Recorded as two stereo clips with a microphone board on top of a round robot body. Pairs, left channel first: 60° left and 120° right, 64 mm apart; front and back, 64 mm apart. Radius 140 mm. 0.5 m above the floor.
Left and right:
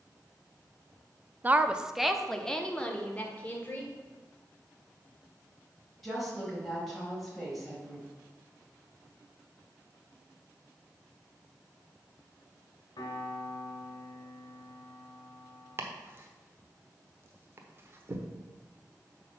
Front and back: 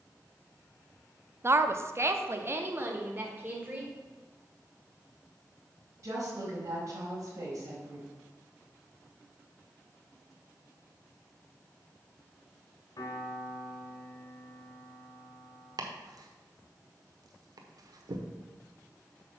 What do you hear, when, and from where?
1.4 s a woman speaking: 170° right, 0.8 m; by 3.9 s 120° left, 1.9 m
6.0 s a woman speaking: 150° left, 3.5 m
13.0 s a piano: 35° left, 1.7 m
15.8 s chopping: 175° right, 1.2 m